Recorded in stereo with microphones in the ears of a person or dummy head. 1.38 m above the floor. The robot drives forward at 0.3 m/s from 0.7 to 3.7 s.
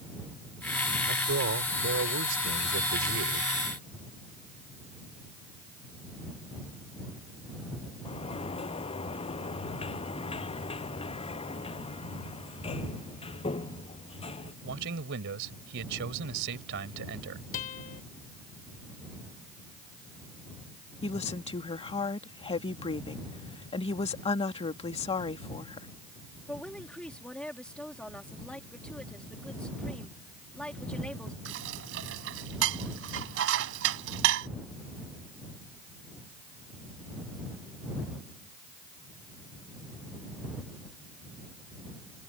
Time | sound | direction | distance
1.1 | a man speaking | 85° right | ?
8.1 | a sliding door | 30° left (ahead or behind) | ?
14.6 | a man speaking | 70° right (ahead or behind) | ?
17.5 | a guitar | 40° left (ahead or behind) | ?
21.0 | a woman speaking | 30° left (ahead or behind) | ?
26.5 | a woman speaking | 5° left (ahead or behind) | ?
31.4 | dishes clattering | 75° right (ahead or behind) | ?